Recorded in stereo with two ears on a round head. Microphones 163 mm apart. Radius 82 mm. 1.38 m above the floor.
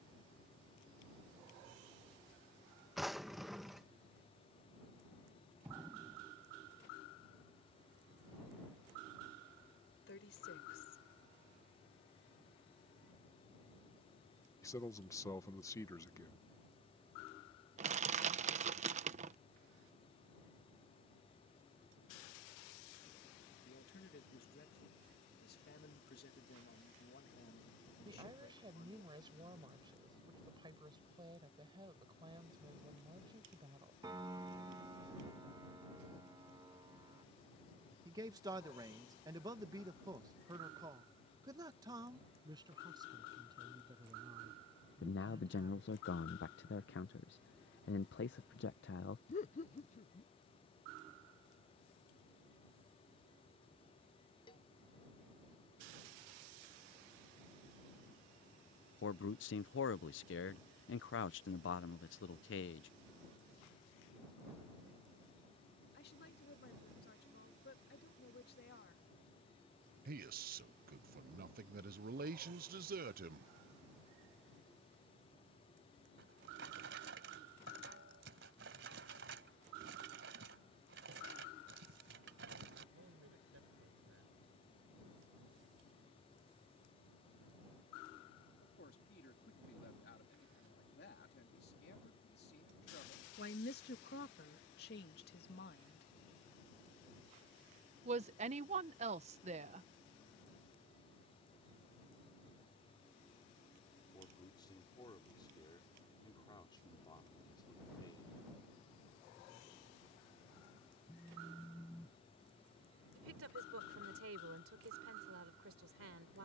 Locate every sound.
3.0 s a drawer: centre (ahead or behind)
5.7 s an explosion: 10° right (ahead or behind)
10.1 s a woman speaking: 75° left (ahead or behind)
14.6 s a man speaking: 20° left (ahead or behind)
17.8 s crushing: 40° right (ahead or behind)
23.6 s a man speaking: 60° left (ahead or behind)
28.1 s a woman speaking: 25° right (ahead or behind)
34.0 s a piano: 20° right (ahead or behind)
38.0 s a man speaking: 20° right (ahead or behind)
42.4 s a man speaking: 25° right (ahead or behind)
45.0 s a man speaking: 65° left (ahead or behind)
49.3 s laughter: 40° left (ahead or behind)
54.5 s a cowbell: 25° left (ahead or behind)
59.0 s a man speaking: 75° left (ahead or behind)
65.9 s a woman speaking: 55° left (ahead or behind)
70.0 s a man speaking: 50° right (ahead or behind)
76.2 s a drawer: 70° right (ahead or behind)
83.0 s a man speaking: 85° right
88.6 s a man speaking: 60° left (ahead or behind)
93.4 s a woman speaking: 55° left (ahead or behind)
98.0 s a woman speaking: 35° right (ahead or behind)
104.1 s a man speaking: 25° left (ahead or behind)
111.1 s a phone buzzing: 5° left (ahead or behind)
113.2 s a woman speaking: 85° right